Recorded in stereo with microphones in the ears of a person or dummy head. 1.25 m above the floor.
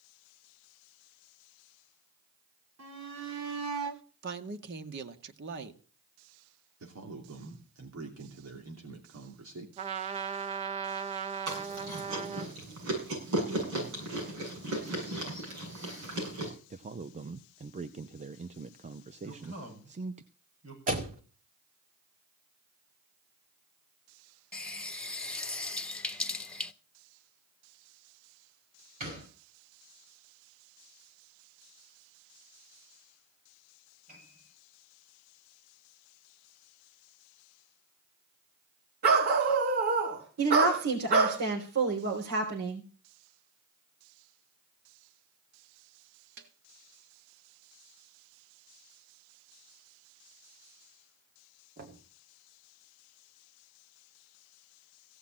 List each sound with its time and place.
2.8 s a shout: 85° right, 4.5 m; by 4.0 s 70° right (ahead or behind), 2.5 m
4.2 s a woman speaking: 65° right (ahead or behind), 2.0 m
6.8 s a man speaking: 75° right (ahead or behind), 2.5 m
9.8 s a trumpet: 35° right (ahead or behind), 0.9 m
11.5 s chewing: 70° right (ahead or behind), 7.5 m
16.7 s a man speaking: 30° right (ahead or behind), 0.7 m
19.2 s a man speaking: 75° right (ahead or behind), 6 m
20.9 s a door slam: 35° right (ahead or behind), 2 m
24.5 s a running tap: 5° left (ahead or behind), 1.0 m
29.0 s a thud: 40° right (ahead or behind), 5.5 m
34.1 s a piano: 40° right (ahead or behind), 8 m
39.0 s a dog barking: 50° right (ahead or behind), 3.5 m
40.4 s a woman speaking: 70° right (ahead or behind), 3.5 m
46.4 s a snare drum: 70° right (ahead or behind), 3 m
51.8 s knocking: 50° right (ahead or behind), 2.5 m